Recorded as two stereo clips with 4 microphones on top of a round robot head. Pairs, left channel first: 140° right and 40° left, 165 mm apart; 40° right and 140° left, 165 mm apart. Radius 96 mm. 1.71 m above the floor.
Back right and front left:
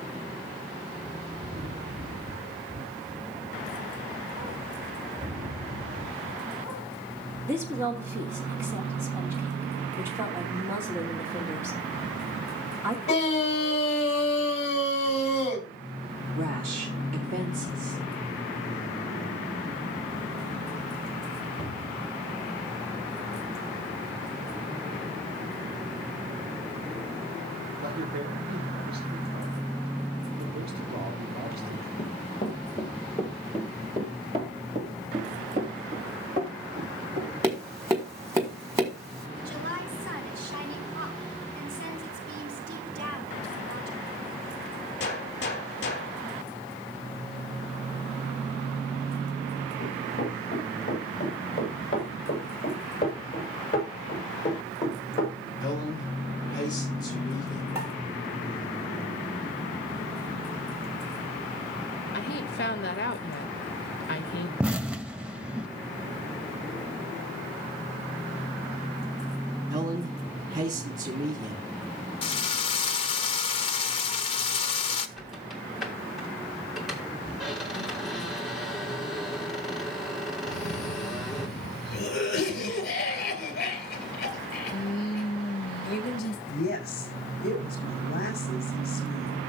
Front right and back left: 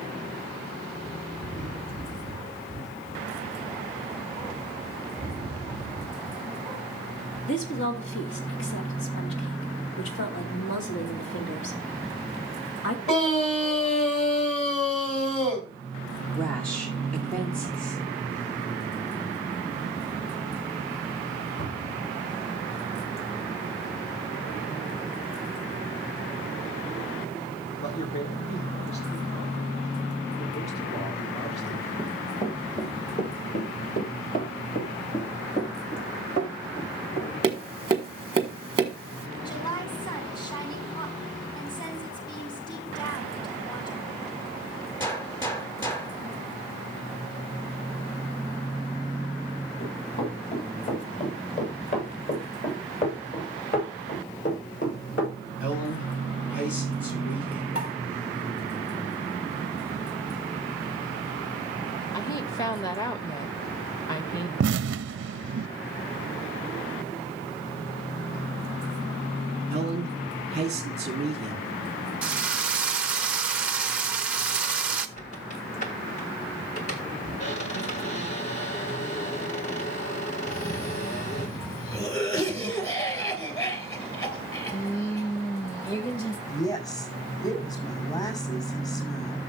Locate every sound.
1.1 s a bird: 70° left, 3.5 m
7.5 s a woman speaking: 30° right, 2.5 m
13.1 s a scream: 90° right, 5 m
16.4 s a woman speaking: 35° left, 2.5 m
21.6 s a cupboard door: straight ahead, 5 m
27.8 s a man speaking: 10° left, 1.5 m
32.0 s running footsteps: 110° right, 2 m; by 37.3 s 15° left, 4.5 m
37.4 s tapping: 105° left, 1.5 m
39.4 s a woman speaking: 20° left, 6 m
45.0 s a gunshot: 110° right, 3 m
49.8 s running footsteps: 95° right, 7 m; by 55.3 s 65° right, 7.5 m
55.6 s a man speaking: 70° right, 6 m
57.8 s a pop: 30° right, 5.5 m
62.1 s a woman speaking: 110° right, 0.9 m
64.6 s an explosion: 125° left, 0.5 m
69.7 s a man speaking: 85° left, 1.9 m
72.2 s a drill: 150° right, 0.5 m
75.2 s a squeak: 45° right, 1.6 m
80.5 s a cough: 110° right, 3 m
86.5 s a woman speaking: 105° right, 5.5 m